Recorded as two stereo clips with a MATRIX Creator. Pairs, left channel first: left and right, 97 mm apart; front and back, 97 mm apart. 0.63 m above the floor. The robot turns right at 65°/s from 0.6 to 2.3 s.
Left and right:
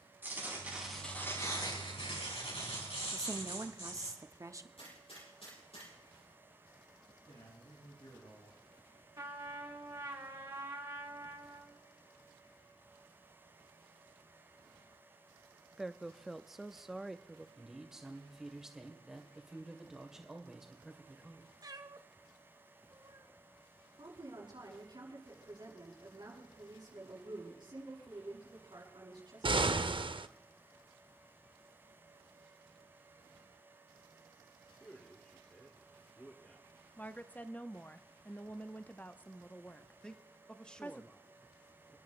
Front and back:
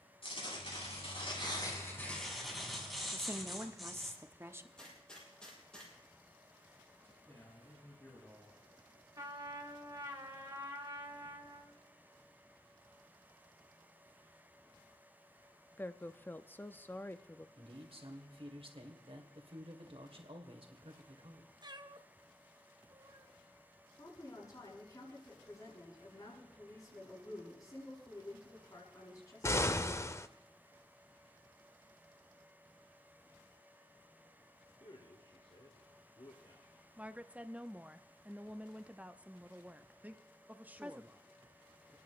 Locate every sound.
0.2 s tearing paper: 20° right, 4 m; by 4.1 s 90° left, 4 m
3.1 s a woman speaking: 130° right, 0.9 m
4.8 s a gunshot: 80° left, 6 m
7.0 s a man speaking: 65° left, 4.5 m
9.2 s a trumpet: 135° right, 2.0 m
15.8 s a woman speaking: 10° right, 0.6 m
17.6 s a man speaking: 175° right, 2 m
21.6 s a cat meowing: 140° right, 0.7 m
24.0 s a woman speaking: 50° right, 6.5 m
29.4 s an explosion: 60° right, 0.6 m
34.8 s a man speaking: 15° left, 1.7 m
37.0 s a woman speaking: 130° left, 0.6 m
40.0 s a man speaking: 155° left, 0.8 m